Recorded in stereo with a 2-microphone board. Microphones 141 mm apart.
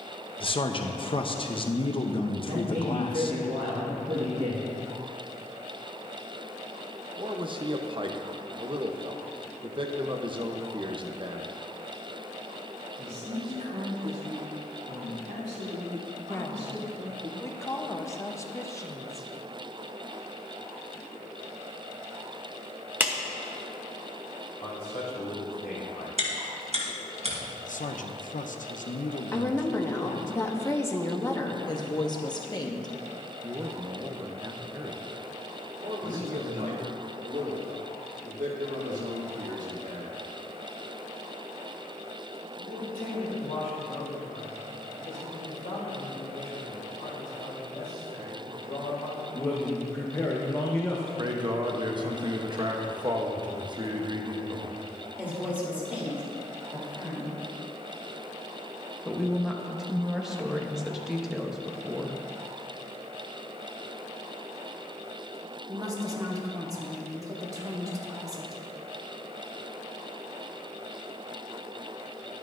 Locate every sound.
0.4 s a man speaking: 40° left (ahead or behind), 0.7 m
2.5 s a man speaking: 60° right (ahead or behind), 1.5 m
7.2 s a man speaking: 35° right (ahead or behind), 0.7 m
13.0 s a man speaking: 60° right (ahead or behind), 2.5 m
16.3 s a woman speaking: 20° left (ahead or behind), 0.7 m
23.0 s a clap: 15° right (ahead or behind), 0.9 m
24.6 s a man speaking: 80° left, 2.5 m
26.2 s chewing: 50° right (ahead or behind), 1.8 m
27.6 s a man speaking: 70° left (ahead or behind), 0.6 m
29.3 s a woman speaking: 20° left (ahead or behind), 0.8 m
31.7 s a woman speaking: 30° left (ahead or behind), 1.0 m
33.4 s a man speaking: 25° right (ahead or behind), 0.7 m
35.8 s a man speaking: 70° right (ahead or behind), 1.8 m
42.6 s a man speaking: 75° left (ahead or behind), 2.5 m
49.3 s a man speaking: 15° left (ahead or behind), 0.9 m
51.2 s a man speaking: 35° right (ahead or behind), 0.8 m
55.2 s a woman speaking: 10° right (ahead or behind), 3 m
59.0 s a woman speaking: 5° right (ahead or behind), 0.9 m
65.7 s a woman speaking: 25° right (ahead or behind), 1.1 m